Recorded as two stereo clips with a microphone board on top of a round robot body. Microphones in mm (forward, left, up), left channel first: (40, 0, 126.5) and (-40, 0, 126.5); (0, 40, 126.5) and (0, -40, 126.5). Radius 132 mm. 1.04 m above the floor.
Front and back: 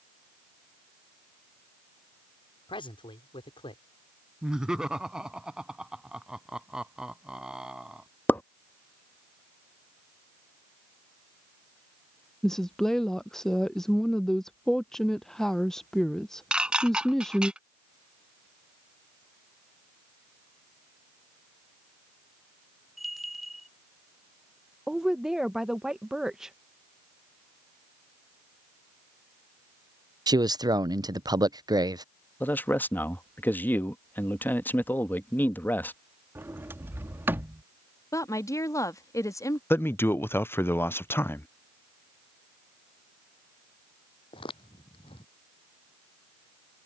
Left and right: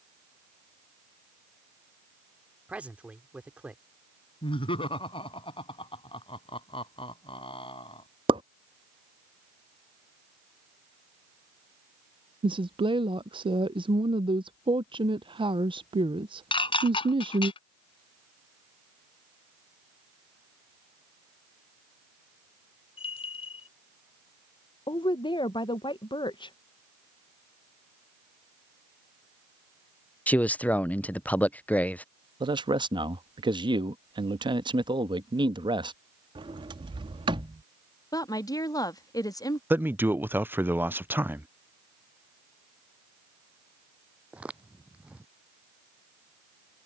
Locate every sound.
2.7 s a man speaking: 15° right
4.4 s laughter: 100° left
8.3 s a pop: 70° right
12.4 s a woman speaking: 85° right
16.5 s dishes clattering: 100° left
23.0 s a bell: 90° left
24.9 s a woman speaking: 95° left
30.3 s a man speaking: 160° left
32.4 s a man speaking: 65° right
36.4 s a sliding door: 115° right
38.1 s a woman speaking: 50° left
39.7 s a man speaking: 40° right
44.3 s footsteps: 10° right